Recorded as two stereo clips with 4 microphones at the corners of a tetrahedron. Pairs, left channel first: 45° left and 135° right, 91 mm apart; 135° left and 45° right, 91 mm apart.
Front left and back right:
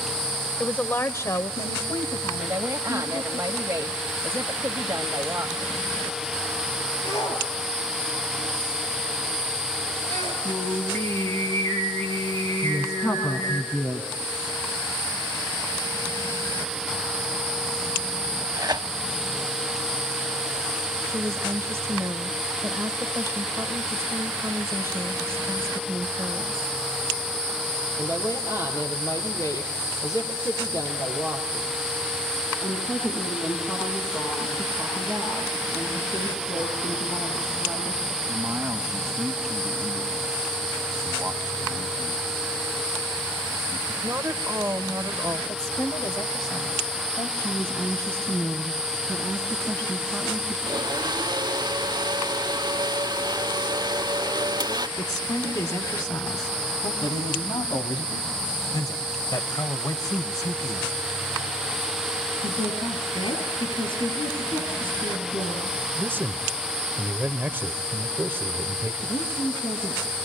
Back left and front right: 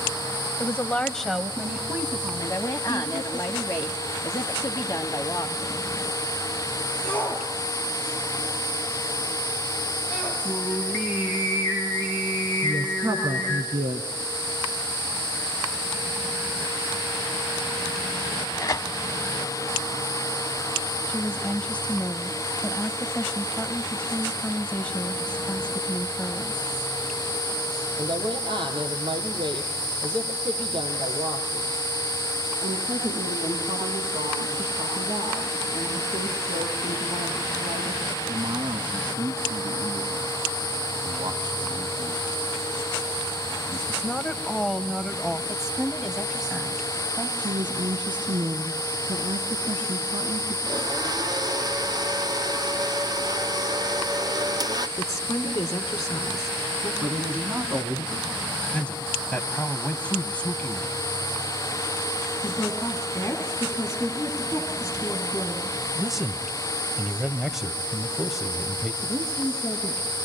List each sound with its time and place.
0.6 s a woman speaking: 115° left, 1.1 m; by 3.4 s 5° left, 2.5 m
2.4 s a woman speaking: 175° left, 1.2 m
7.0 s a shout: 60° left, 5 m
10.4 s singing: 60° left, 3 m
12.6 s a woman speaking: 15° right, 3 m
18.2 s tearing paper: 175° right, 0.5 m
21.1 s a woman speaking: 160° right, 1.1 m
28.0 s a woman speaking: 10° right, 7 m
32.6 s a woman speaking: 15° right, 9 m
38.3 s a man speaking: 55° right, 2.5 m
44.0 s a woman speaking: 145° right, 1.1 m
45.5 s a woman speaking: 35° left, 1.2 m
47.4 s a woman speaking: 30° right, 3 m
50.7 s a blender: 90° right, 1.7 m
55.0 s a woman speaking: 90° left, 2.5 m
57.0 s a man speaking: 20° left, 2.5 m
58.7 s a man speaking: 65° left, 1.3 m
62.4 s a woman speaking: 75° left, 7.5 m
66.0 s a man speaking: 125° right, 0.9 m
69.0 s a woman speaking: 55° left, 4 m